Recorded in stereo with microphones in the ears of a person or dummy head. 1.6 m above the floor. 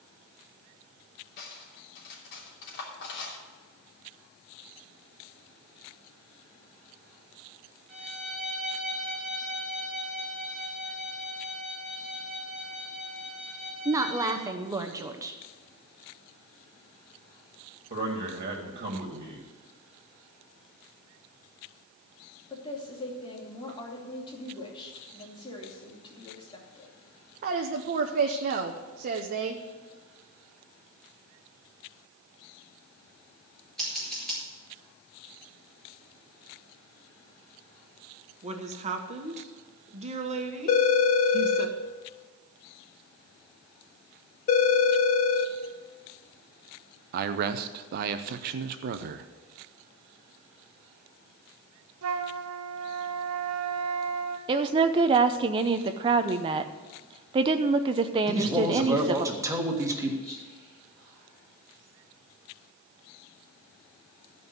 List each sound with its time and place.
1.4 s cutlery clinking: 55° left (ahead or behind), 3 m
7.9 s a violin: 10° right (ahead or behind), 4 m
13.8 s a woman speaking: 15° right (ahead or behind), 1.0 m
17.9 s a man speaking: 40° right (ahead or behind), 2.0 m
22.5 s a woman speaking: 25° left (ahead or behind), 2.5 m
27.4 s a woman speaking: 45° right (ahead or behind), 0.8 m
33.8 s scissors: centre (ahead or behind), 4.5 m
38.4 s a woman speaking: 30° right (ahead or behind), 1.3 m
40.7 s a phone ringing: 40° left (ahead or behind), 0.8 m
47.1 s a man speaking: 55° right (ahead or behind), 0.6 m
52.0 s a flute: 80° right, 0.9 m
54.5 s a woman speaking: 30° right (ahead or behind), 0.6 m
58.3 s a man speaking: 15° right (ahead or behind), 1.5 m
60.2 s whispering: 5° left (ahead or behind), 7 m